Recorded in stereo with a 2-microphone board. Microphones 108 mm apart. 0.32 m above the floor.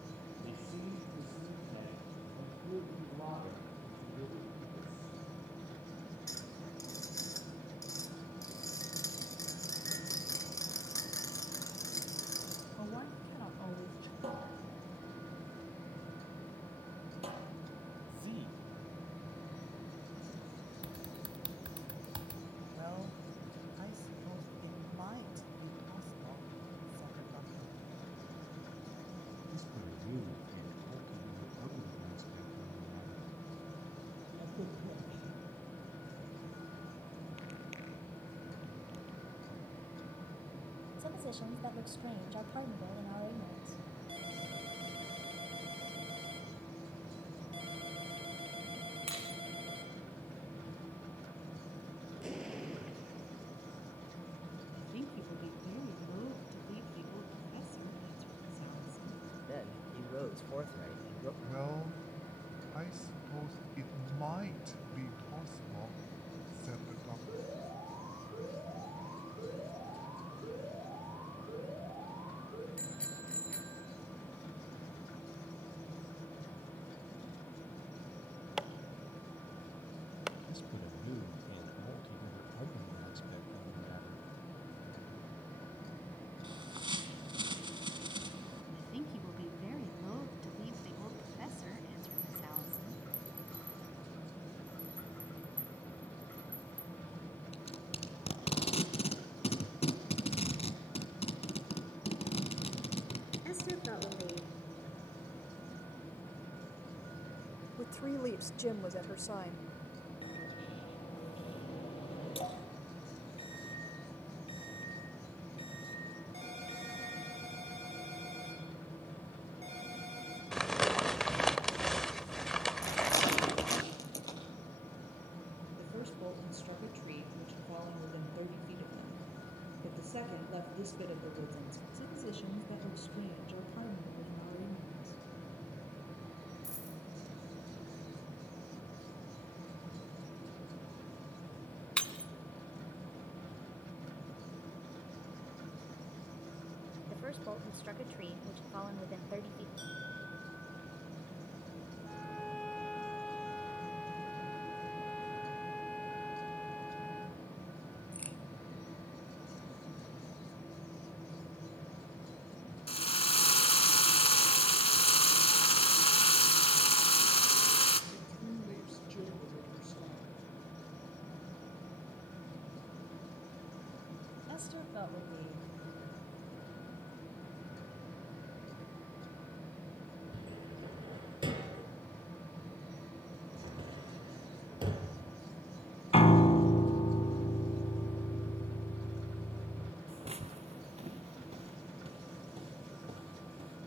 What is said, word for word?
They seized the steam tank and threw it in the water to get it. But one cannot always check. Z. Well, I suppose it might be possible, said the doctor. This part really can't help you with your other aspect of your life. A good catch. Suppositions that look strange are pardonable in our ignorance. I think he would be very moved to leave the old professor, answered Miss Allison. Then he rose forthright and broke. Well, I suppose it might be possible, said the doctor. This put a new and altogether ugly aspect on the matter. I think he will be very loath to leave the old professor, answered Miss Allison. Esther felt relieved. With three leaps, Jim was at her side. Struck a tree which had fallen within thirty feet of them, but the second left this bit of the woods and suppositions that look strange are pardonable in our ignorance. The first bolt had struck a tree which had fallen within thirty feet. Esther felt relieved.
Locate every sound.
0.4 s a man speaking: 60° right (ahead or behind), 6 m; by 5.2 s 20° right (ahead or behind), 7.5 m
6.3 s a clink: 30° left (ahead or behind), 2 m
12.8 s a woman speaking: 40° left (ahead or behind), 1.9 m
14.2 s a cupboard door: 70° right (ahead or behind), 7.5 m
18.1 s a man speaking: 55° right (ahead or behind), 2 m
20.8 s typing on a keyboard: 50° right (ahead or behind), 1.5 m
22.7 s a man speaking: 35° right (ahead or behind), 1.7 m
29.5 s a man speaking: 30° right (ahead or behind), 3 m
34.3 s a crack: 75° right (ahead or behind), 5.5 m
41.0 s a woman speaking: 50° right (ahead or behind), 2 m
44.1 s a ringtone: 55° right (ahead or behind), 6 m
49.1 s breaking glass: 70° right (ahead or behind), 8 m
52.2 s an explosion: 10° right (ahead or behind), 3.5 m
54.7 s a woman speaking: 70° left (ahead or behind), 4 m
59.5 s a man speaking: 10° left (ahead or behind), 1.3 m
61.4 s a man speaking: 10° right (ahead or behind), 1.4 m
67.3 s an alarm: 50° right (ahead or behind), 6 m
72.8 s a bicycle bell: 10° left (ahead or behind), 5 m
78.6 s chopping: 5° right (ahead or behind), 1.1 m
80.5 s a man speaking: 50° left (ahead or behind), 1.3 m
86.4 s a bird: 50° right (ahead or behind), 3 m
88.7 s a woman speaking: 5° right (ahead or behind), 3 m
92.0 s a rattle: 15° left (ahead or behind), 10 m
97.5 s tape being pulled: 70° left (ahead or behind), 2.5 m
103.5 s a woman speaking: 20° left (ahead or behind), 5.5 m
107.8 s a woman speaking: 25° left (ahead or behind), 1.0 m
110.2 s a microwave: 60° left (ahead or behind), 6 m
116.3 s a ringtone: 85° right, 8.5 m
120.5 s crumpling: 5° left (ahead or behind), 0.8 m
122.8 s a rattle: 35° left (ahead or behind), 6.5 m
125.8 s a woman speaking: 65° right (ahead or behind), 5 m
131.9 s a woman speaking: 70° left (ahead or behind), 4.5 m
136.6 s a dropped coin: centre (ahead or behind), 7 m
142.0 s breaking glass: 10° left (ahead or behind), 2 m
147.1 s a woman speaking: 15° right (ahead or behind), 0.9 m
149.8 s a bell: 45° right (ahead or behind), 10 m
152.1 s a violin: 5° left (ahead or behind), 2.5 m
158.1 s a crack: 15° left (ahead or behind), 0.7 m
162.9 s a drill: 65° left (ahead or behind), 2.0 m
168.1 s a woman speaking: 5° left (ahead or behind), 7 m
174.5 s a woman speaking: 50° right (ahead or behind), 2.0 m
180.3 s a cupboard door: 45° right (ahead or behind), 4.5 m
186.1 s a piano: 70° left (ahead or behind), 0.8 m
190.1 s footsteps: 60° right (ahead or behind), 0.9 m; by 193.8 s 55° right (ahead or behind), 4 m